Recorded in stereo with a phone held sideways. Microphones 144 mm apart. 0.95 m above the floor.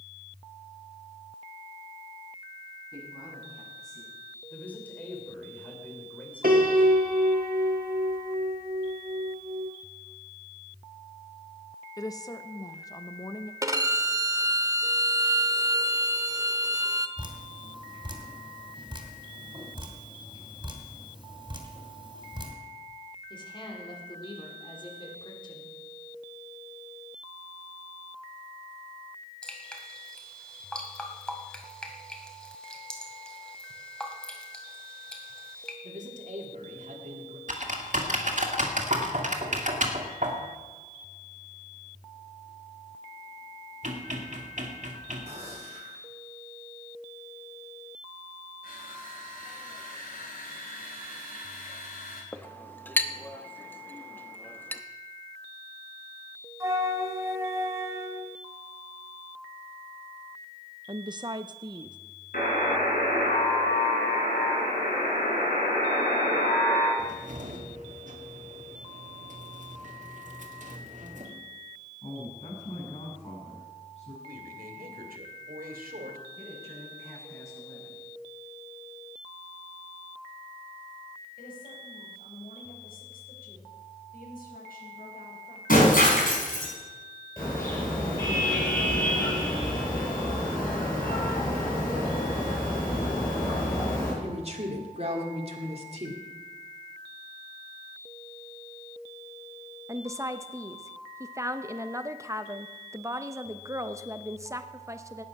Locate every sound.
2.9 s a woman speaking: 25° left (ahead or behind), 8 m
4.5 s a man speaking: 10° left (ahead or behind), 3 m
6.4 s a piano: 80° right, 1.6 m
12.0 s a woman speaking: 25° left (ahead or behind), 0.9 m
13.6 s a violin: 25° right (ahead or behind), 1.0 m
17.2 s dripping: 30° right (ahead or behind), 2.5 m
23.3 s a woman speaking: 35° left (ahead or behind), 3 m
29.4 s dripping: 5° left (ahead or behind), 1.9 m
35.8 s a man speaking: 60° right (ahead or behind), 2.5 m
37.5 s typing on a keyboard: 60° right (ahead or behind), 2 m
38.9 s knocking: 55° right (ahead or behind), 2 m
45.3 s a gunshot: 50° right (ahead or behind), 2.5 m
48.6 s crushing: 85° left, 3 m
52.3 s a clink: 10° left (ahead or behind), 0.8 m
56.6 s a flute: 20° right (ahead or behind), 1.7 m
60.9 s a woman speaking: 30° right (ahead or behind), 0.5 m
62.3 s a buzzer: 80° left, 4 m
67.0 s a cupboard door: 60° right (ahead or behind), 2.0 m
72.0 s a man speaking: 45° left (ahead or behind), 7 m
74.2 s a man speaking: 80° right, 2.5 m
76.4 s a man speaking: 20° left (ahead or behind), 7 m
81.4 s a woman speaking: 85° left, 4.5 m
85.7 s breaking glass: 75° left (ahead or behind), 5 m
87.4 s a car horn: 25° left (ahead or behind), 9 m
94.2 s a woman speaking: 45° right (ahead or behind), 2.5 m
99.9 s a woman speaking: 20° right (ahead or behind), 0.9 m